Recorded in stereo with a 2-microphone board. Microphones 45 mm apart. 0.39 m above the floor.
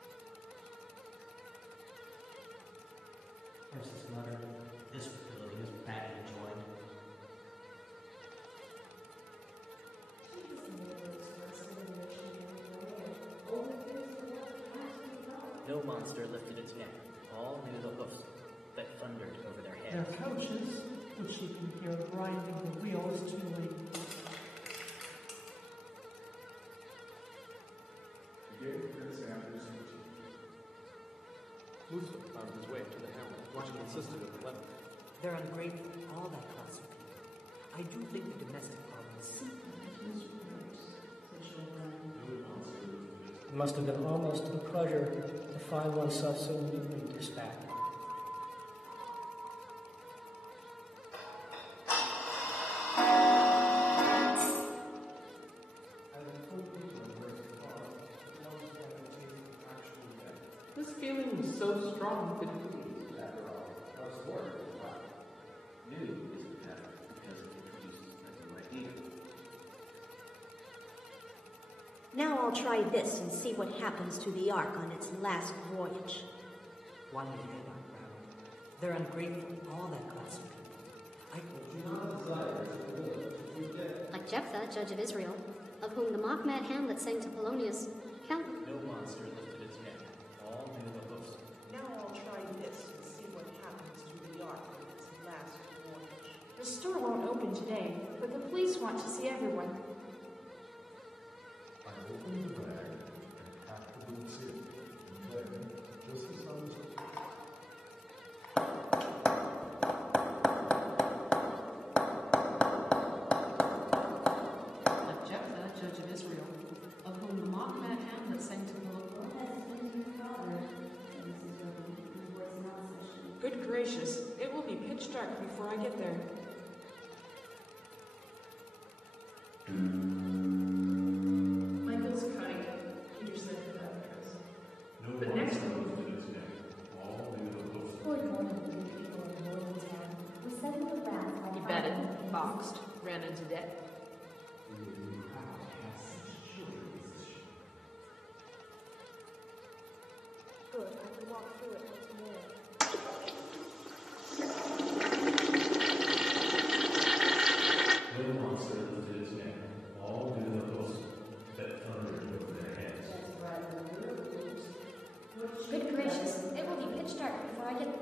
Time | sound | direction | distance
3.7 | a man speaking | 15° left (ahead or behind) | 3.5 m
10.2 | a woman speaking | 75° left (ahead or behind) | 4 m
15.6 | a man speaking | 40° right (ahead or behind) | 1.0 m
19.9 | a man speaking | 50° left (ahead or behind) | 1.9 m
23.9 | crushing | 5° right (ahead or behind) | 2 m
28.5 | a man speaking | 10° right (ahead or behind) | 6 m
31.9 | a man speaking | 15° right (ahead or behind) | 0.9 m
33.5 | a man speaking | 35° left (ahead or behind) | 1.0 m
39.6 | a woman speaking | 50° left (ahead or behind) | 4.5 m
42.1 | a man speaking | 35° right (ahead or behind) | 5 m
43.5 | a man speaking | centre (ahead or behind) | 1.4 m
47.7 | a piano | 30° right (ahead or behind) | 3.5 m
51.1 | ticking | 75° left (ahead or behind) | 4 m
54.4 | a dropped coin | 35° left (ahead or behind) | 1.7 m
56.1 | a man speaking | 55° left (ahead or behind) | 2.5 m
60.8 | a woman speaking | 30° left (ahead or behind) | 1.3 m
62.6 | a man speaking | 5° left (ahead or behind) | 5 m
65.8 | a man speaking | 40° left (ahead or behind) | 2 m
72.1 | a woman speaking | 25° left (ahead or behind) | 0.9 m
77.1 | a man speaking | 15° left (ahead or behind) | 1.4 m
81.5 | a man speaking | 40° left (ahead or behind) | 4.5 m
84.1 | a woman speaking | centre (ahead or behind) | 0.8 m
88.6 | a man speaking | 20° left (ahead or behind) | 2.0 m
91.7 | a woman speaking | 10° right (ahead or behind) | 1.8 m
96.6 | a woman speaking | 20° right (ahead or behind) | 1.5 m
101.8 | a man speaking | 30° right (ahead or behind) | 1.7 m
107.0 | an alarm clock | 50° left (ahead or behind) | 2 m
108.6 | tapping | 20° left (ahead or behind) | 1.1 m
115.1 | a woman speaking | 5° left (ahead or behind) | 2.5 m
119.1 | a woman speaking | 65° left (ahead or behind) | 3 m
123.4 | a woman speaking | 20° left (ahead or behind) | 1.2 m
129.7 | singing | 40° left (ahead or behind) | 2 m
131.8 | a woman speaking | 35° left (ahead or behind) | 4.5 m
135.0 | a man speaking | 65° left (ahead or behind) | 2.5 m
138.0 | a woman speaking | 55° left (ahead or behind) | 2 m
141.5 | a woman speaking | 20° left (ahead or behind) | 0.8 m
144.7 | a woman speaking | 75° left (ahead or behind) | 5.5 m
150.7 | a woman speaking | 10° left (ahead or behind) | 1.2 m
152.8 | a toilet flushing | 10° right (ahead or behind) | 0.5 m
158.1 | a man speaking | 30° right (ahead or behind) | 6 m
163.1 | a woman speaking | 45° left (ahead or behind) | 5.5 m
165.7 | a woman speaking | 20° left (ahead or behind) | 2.5 m